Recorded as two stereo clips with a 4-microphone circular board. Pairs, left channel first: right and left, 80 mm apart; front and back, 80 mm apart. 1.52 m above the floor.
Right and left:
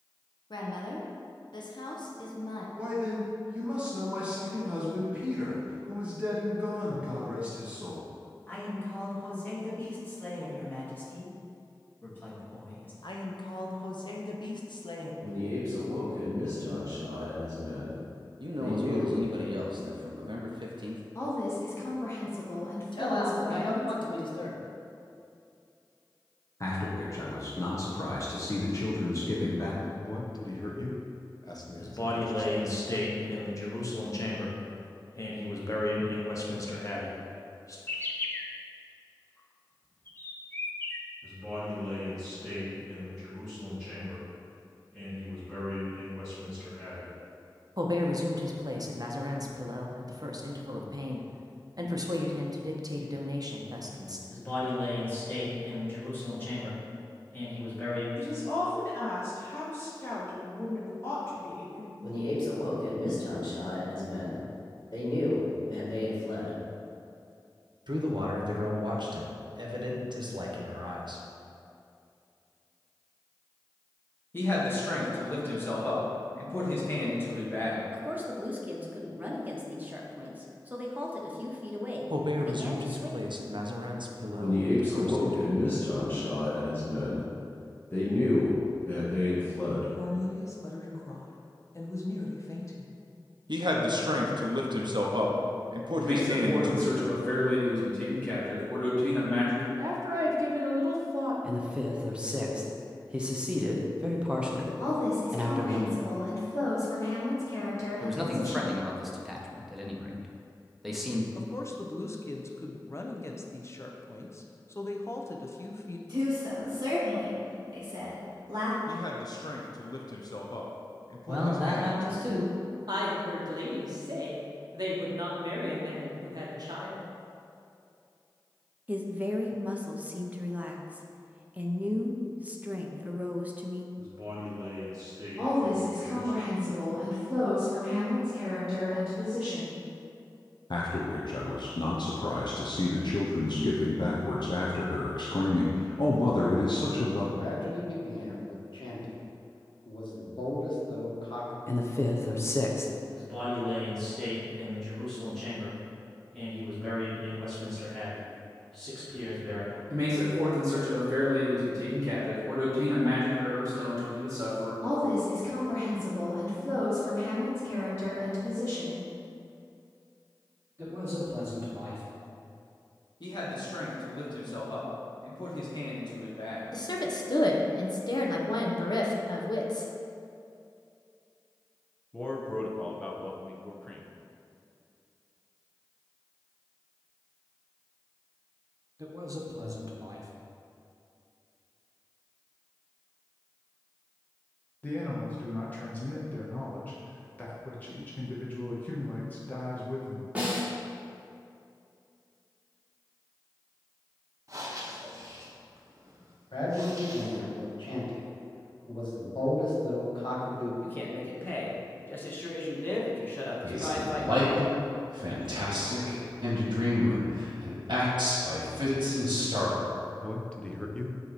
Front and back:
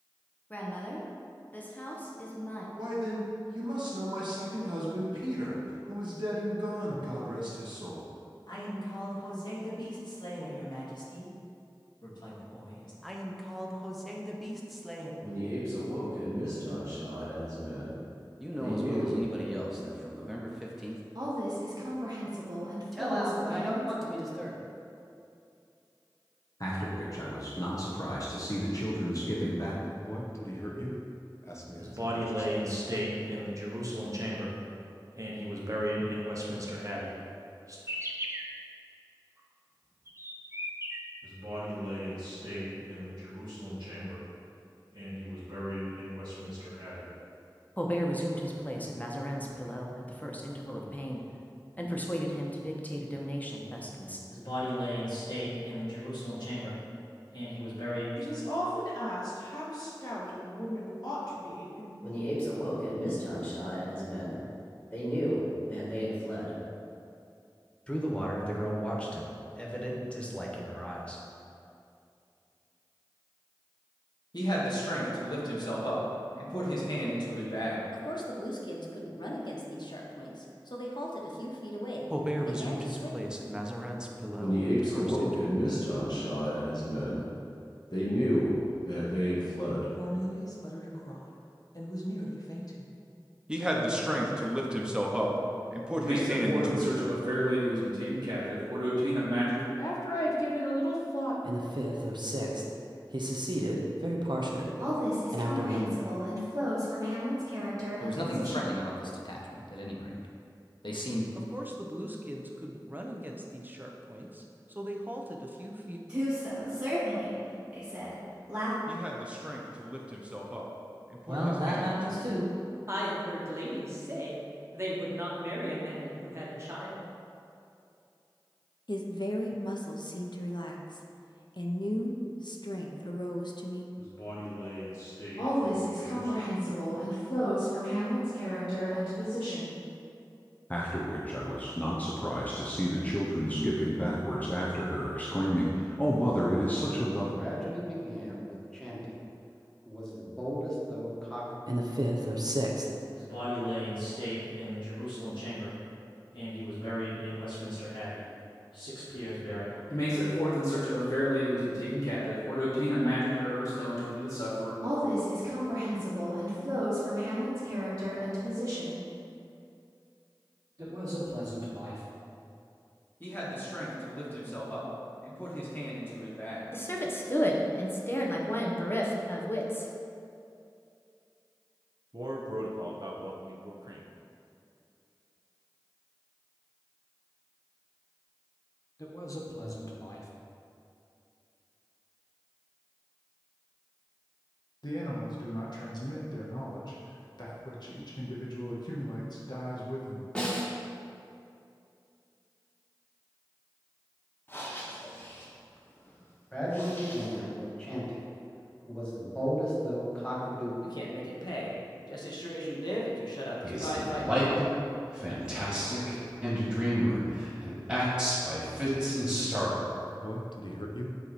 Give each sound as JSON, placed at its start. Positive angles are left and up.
{"t": 0.5, "sound": "a woman speaking", "azimuth_deg": -70, "distance_m": 0.8}
{"t": 2.8, "sound": "a man speaking", "azimuth_deg": 165, "distance_m": 1.6}
{"t": 8.5, "sound": "a man speaking", "azimuth_deg": -25, "distance_m": 1.8}
{"t": 13.0, "sound": "a man speaking", "azimuth_deg": -90, "distance_m": 0.8}
{"t": 15.2, "sound": "a man speaking", "azimuth_deg": 130, "distance_m": 1.7}
{"t": 18.4, "sound": "a man speaking", "azimuth_deg": 95, "distance_m": 0.6}
{"t": 21.1, "sound": "a woman speaking", "azimuth_deg": -145, "distance_m": 0.9}
{"t": 22.9, "sound": "a man speaking", "azimuth_deg": -90, "distance_m": 1.2}
{"t": 26.6, "sound": "a man speaking", "azimuth_deg": -40, "distance_m": 0.8}
{"t": 29.8, "sound": "a man speaking", "azimuth_deg": -55, "distance_m": 0.9}
{"t": 31.8, "sound": "a man speaking", "azimuth_deg": -135, "distance_m": 1.0}
{"t": 37.9, "sound": "a bird", "azimuth_deg": -140, "distance_m": 0.6}
{"t": 41.2, "sound": "a man speaking", "azimuth_deg": -175, "distance_m": 1.8}
{"t": 47.8, "sound": "a woman speaking", "azimuth_deg": 70, "distance_m": 0.7}
{"t": 54.3, "sound": "a man speaking", "azimuth_deg": -25, "distance_m": 2.0}
{"t": 58.2, "sound": "a woman speaking", "azimuth_deg": -30, "distance_m": 1.9}
{"t": 62.0, "sound": "a man speaking", "azimuth_deg": -65, "distance_m": 1.9}
{"t": 67.9, "sound": "a man speaking", "azimuth_deg": 75, "distance_m": 1.0}
{"t": 74.3, "sound": "a man speaking", "azimuth_deg": -30, "distance_m": 1.4}
{"t": 77.9, "sound": "a woman speaking", "azimuth_deg": 20, "distance_m": 0.9}
{"t": 82.1, "sound": "a woman speaking", "azimuth_deg": 100, "distance_m": 0.6}
{"t": 84.4, "sound": "a man speaking", "azimuth_deg": -25, "distance_m": 1.0}
{"t": 89.9, "sound": "a woman speaking", "azimuth_deg": -40, "distance_m": 1.1}
{"t": 93.5, "sound": "a man speaking", "azimuth_deg": 100, "distance_m": 0.7}
{"t": 96.0, "sound": "a man speaking", "azimuth_deg": -160, "distance_m": 1.5}
{"t": 99.8, "sound": "a woman speaking", "azimuth_deg": 45, "distance_m": 0.8}
{"t": 101.4, "sound": "a man speaking", "azimuth_deg": 165, "distance_m": 0.8}
{"t": 104.8, "sound": "a woman speaking", "azimuth_deg": -140, "distance_m": 1.6}
{"t": 108.0, "sound": "a man speaking", "azimuth_deg": 5, "distance_m": 0.9}
{"t": 111.3, "sound": "a woman speaking", "azimuth_deg": -125, "distance_m": 0.6}
{"t": 116.1, "sound": "a woman speaking", "azimuth_deg": 130, "distance_m": 1.5}
{"t": 118.9, "sound": "a man speaking", "azimuth_deg": -105, "distance_m": 0.6}
{"t": 121.3, "sound": "a man speaking", "azimuth_deg": 160, "distance_m": 2.0}
{"t": 122.9, "sound": "a woman speaking", "azimuth_deg": 125, "distance_m": 1.1}
{"t": 128.9, "sound": "a woman speaking", "azimuth_deg": 20, "distance_m": 0.5}
{"t": 134.0, "sound": "a man speaking", "azimuth_deg": 35, "distance_m": 0.9}
{"t": 135.4, "sound": "a woman speaking", "azimuth_deg": 10, "distance_m": 1.6}
{"t": 140.7, "sound": "a man speaking", "azimuth_deg": -70, "distance_m": 0.6}
{"t": 147.4, "sound": "a man speaking", "azimuth_deg": -85, "distance_m": 1.3}
{"t": 151.7, "sound": "a man speaking", "azimuth_deg": -145, "distance_m": 0.7}
{"t": 153.1, "sound": "a man speaking", "azimuth_deg": -5, "distance_m": 1.6}
{"t": 159.9, "sound": "a man speaking", "azimuth_deg": 35, "distance_m": 1.1}
{"t": 164.8, "sound": "a woman speaking", "azimuth_deg": -155, "distance_m": 1.5}
{"t": 170.8, "sound": "a man speaking", "azimuth_deg": 145, "distance_m": 2.0}
{"t": 173.2, "sound": "a man speaking", "azimuth_deg": -65, "distance_m": 1.6}
{"t": 176.7, "sound": "a woman speaking", "azimuth_deg": -60, "distance_m": 0.8}
{"t": 182.1, "sound": "a man speaking", "azimuth_deg": -165, "distance_m": 0.7}
{"t": 189.0, "sound": "a man speaking", "azimuth_deg": 45, "distance_m": 0.9}
{"t": 194.8, "sound": "a man speaking", "azimuth_deg": -20, "distance_m": 0.8}
{"t": 200.3, "sound": "a snare drum", "azimuth_deg": 60, "distance_m": 1.1}
{"t": 204.5, "sound": "breathing", "azimuth_deg": 55, "distance_m": 0.9}
{"t": 206.5, "sound": "a man speaking", "azimuth_deg": -75, "distance_m": 1.8}
{"t": 210.8, "sound": "a man speaking", "azimuth_deg": -25, "distance_m": 1.1}
{"t": 213.6, "sound": "a man speaking", "azimuth_deg": 115, "distance_m": 1.5}
{"t": 220.0, "sound": "a man speaking", "azimuth_deg": -15, "distance_m": 0.6}